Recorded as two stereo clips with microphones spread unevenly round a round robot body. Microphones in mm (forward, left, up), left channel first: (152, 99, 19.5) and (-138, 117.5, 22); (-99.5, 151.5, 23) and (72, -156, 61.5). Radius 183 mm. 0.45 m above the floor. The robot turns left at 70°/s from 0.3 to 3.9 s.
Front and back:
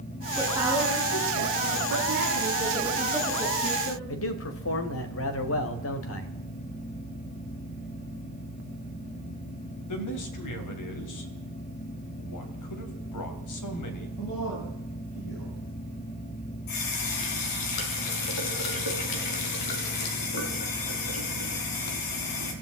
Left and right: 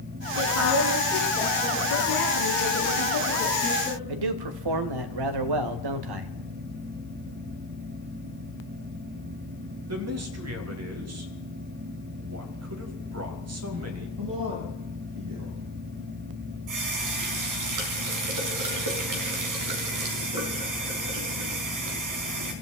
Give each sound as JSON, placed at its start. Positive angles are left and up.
{"t": 0.4, "sound": "a woman speaking", "azimuth_deg": -85, "distance_m": 6.0}
{"t": 4.1, "sound": "a man speaking", "azimuth_deg": -50, "distance_m": 1.6}
{"t": 9.9, "sound": "a man speaking", "azimuth_deg": -10, "distance_m": 3.0}
{"t": 14.2, "sound": "a man speaking", "azimuth_deg": -30, "distance_m": 9.5}
{"t": 16.7, "sound": "a running tap", "azimuth_deg": -20, "distance_m": 3.0}